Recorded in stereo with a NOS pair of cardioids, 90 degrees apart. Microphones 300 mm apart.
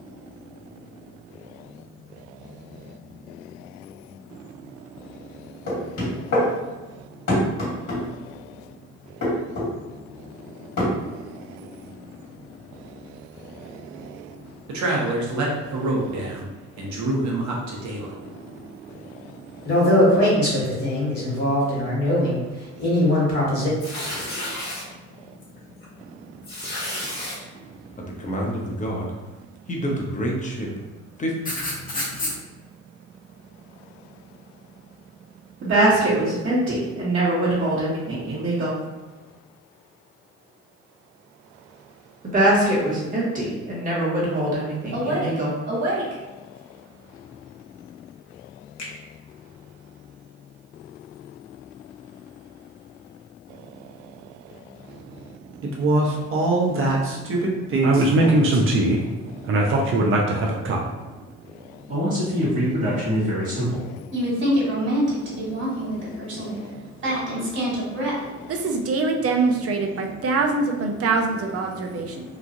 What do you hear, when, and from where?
5.7 s knocking: 60° left, 1.5 m
14.7 s a man speaking: 70° right, 0.9 m
19.6 s a man speaking: 40° left, 1.5 m
23.8 s tearing paper: 35° left, 1.1 m
28.0 s a man speaking: 25° left, 0.7 m
31.4 s writing: 30° left, 1.0 m
35.6 s a woman speaking: 45° right, 1.2 m
42.2 s a woman speaking: 30° right, 1.4 m
44.9 s a woman speaking: 55° right, 1.5 m
48.8 s a finger snap: 55° left, 1.1 m
55.6 s a man speaking: 45° right, 0.9 m
57.8 s a man speaking: 45° right, 0.5 m
61.9 s a man speaking: 35° right, 1.6 m
64.1 s a woman speaking: 40° right, 1.7 m
68.5 s a woman speaking: 55° right, 0.5 m